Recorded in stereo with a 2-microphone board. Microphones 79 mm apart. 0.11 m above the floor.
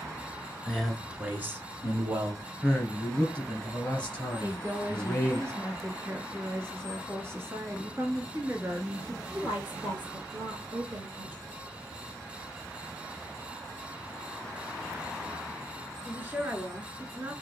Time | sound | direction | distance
0.7 | a man speaking | 5° left (ahead or behind) | 1.2 m
2.6 | a man speaking | 15° left (ahead or behind) | 1.9 m
4.4 | a woman speaking | 30° right (ahead or behind) | 1.4 m
9.3 | a woman speaking | 20° right (ahead or behind) | 3 m
16.1 | a woman speaking | 25° right (ahead or behind) | 1.1 m